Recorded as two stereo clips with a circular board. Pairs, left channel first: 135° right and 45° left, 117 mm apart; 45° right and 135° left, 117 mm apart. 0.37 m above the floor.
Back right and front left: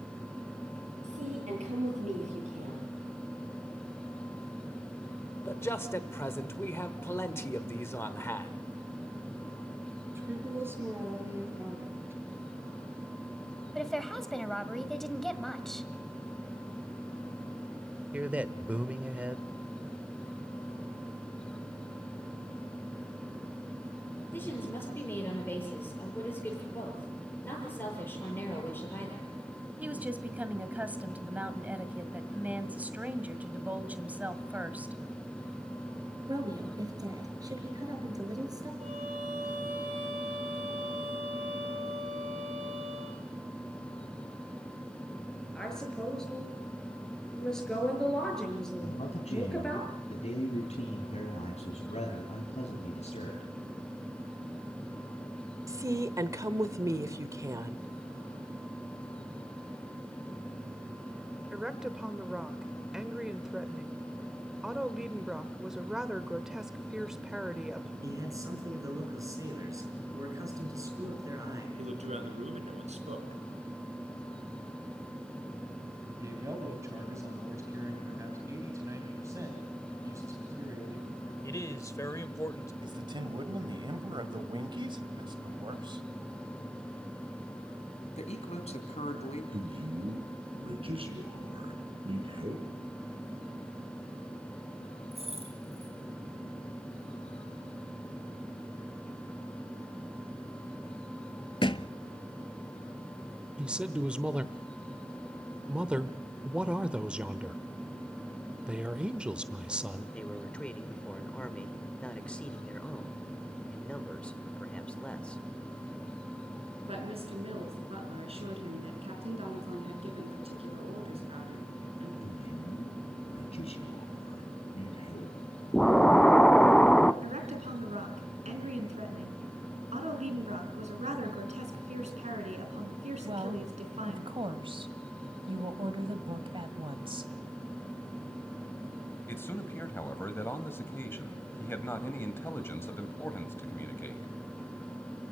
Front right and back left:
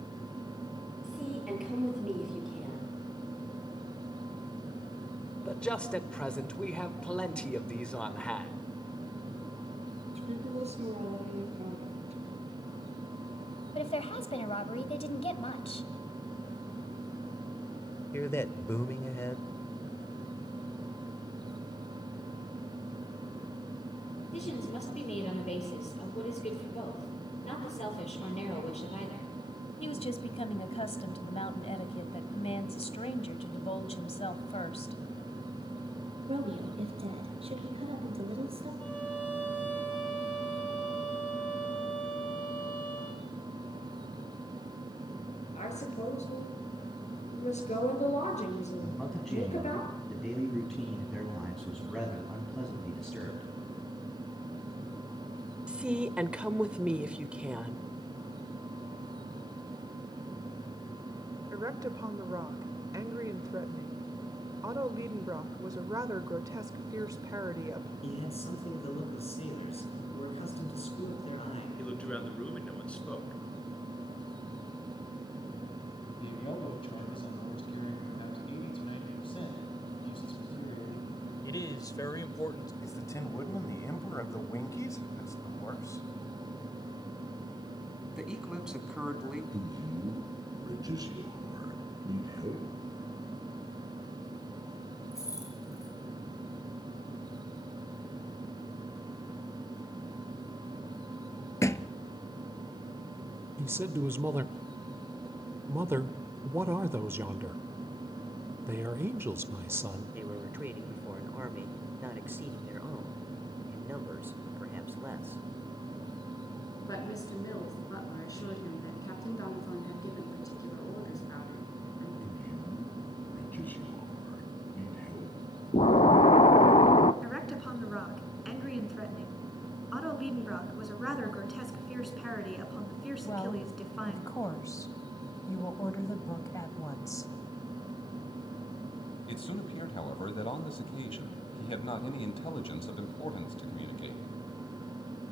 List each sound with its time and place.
1.0 s a woman speaking: 50° left, 9.5 m
5.5 s a man speaking: 110° right, 1.4 m
10.2 s a woman speaking: 115° left, 5.5 m
13.8 s a woman speaking: 50° right, 1.7 m
18.1 s a man speaking: 15° right, 0.9 m
24.3 s a woman speaking: 60° right, 8 m
29.8 s a woman speaking: 30° right, 1.7 m
36.3 s a woman speaking: 100° left, 5.5 m
38.8 s a violin: 35° left, 4.5 m
45.5 s a woman speaking: 50° right, 6.5 m
48.8 s a man speaking: 130° right, 3 m
55.7 s a woman speaking: 65° left, 1.2 m
61.5 s a woman speaking: 125° left, 0.9 m
68.0 s a man speaking: 15° right, 5.5 m
71.8 s a man speaking: 35° left, 4 m
76.1 s a man speaking: 15° right, 3 m
81.4 s a man speaking: 85° right, 1.1 m
82.8 s a man speaking: 10° left, 2 m
88.2 s a man speaking: 140° right, 3 m
89.5 s a man speaking: 80° left, 5 m
95.1 s keys jangling: 20° left, 4.5 m
101.6 s a thud: 105° right, 0.5 m
103.6 s a man speaking: 110° left, 0.9 m
110.1 s a man speaking: 160° left, 1.5 m
116.9 s a woman speaking: 15° left, 6 m
122.2 s a man speaking: 115° right, 3.5 m
125.7 s an explosion: 50° right, 0.7 m
127.2 s a woman speaking: 45° left, 4 m
133.2 s a woman speaking: 15° left, 1.6 m
139.3 s a man speaking: 70° right, 1.6 m